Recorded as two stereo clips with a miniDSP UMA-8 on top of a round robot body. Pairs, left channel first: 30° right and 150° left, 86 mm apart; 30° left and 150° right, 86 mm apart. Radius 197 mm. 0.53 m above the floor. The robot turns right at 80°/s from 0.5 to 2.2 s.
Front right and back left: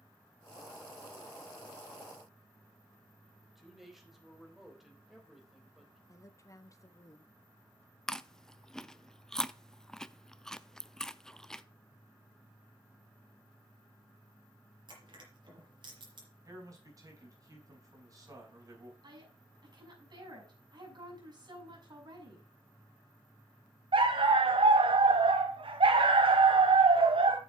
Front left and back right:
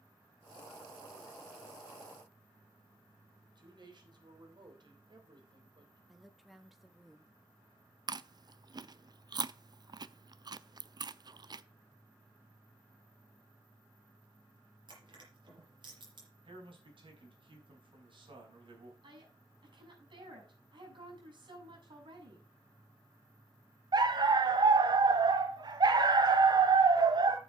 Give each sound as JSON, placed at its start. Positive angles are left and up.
{"t": 3.4, "sound": "a man speaking", "azimuth_deg": -125, "distance_m": 3.5}
{"t": 6.1, "sound": "a woman speaking", "azimuth_deg": -60, "distance_m": 1.6}
{"t": 8.1, "sound": "chewing", "azimuth_deg": -115, "distance_m": 0.6}
{"t": 14.9, "sound": "crushing", "azimuth_deg": 180, "distance_m": 5.5}
{"t": 16.4, "sound": "a man speaking", "azimuth_deg": -160, "distance_m": 5.0}
{"t": 19.0, "sound": "a woman speaking", "azimuth_deg": -175, "distance_m": 6.5}
{"t": 23.9, "sound": "a dog barking", "azimuth_deg": 170, "distance_m": 1.5}